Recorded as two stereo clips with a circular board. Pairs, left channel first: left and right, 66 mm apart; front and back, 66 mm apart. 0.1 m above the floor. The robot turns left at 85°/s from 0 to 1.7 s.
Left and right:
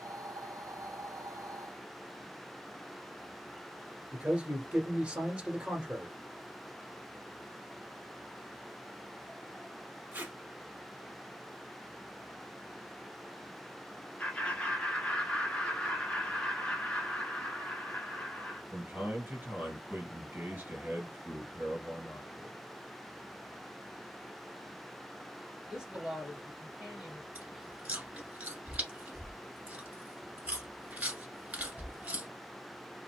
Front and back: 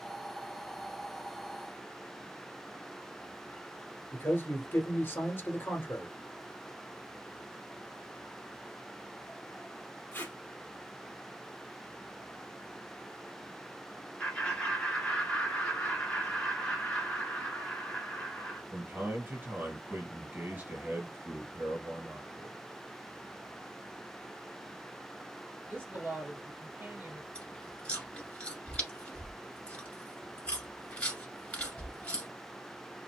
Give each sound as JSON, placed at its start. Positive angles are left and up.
{"t": 4.1, "sound": "a man speaking", "azimuth_deg": -25, "distance_m": 1.4}
{"t": 10.1, "sound": "tape being pulled", "azimuth_deg": -40, "distance_m": 1.3}
{"t": 14.2, "sound": "laughter", "azimuth_deg": 45, "distance_m": 1.1}
{"t": 18.7, "sound": "a man speaking", "azimuth_deg": -135, "distance_m": 2.0}
{"t": 25.7, "sound": "a woman speaking", "azimuth_deg": -155, "distance_m": 1.9}
{"t": 27.4, "sound": "chewing", "azimuth_deg": -45, "distance_m": 1.7}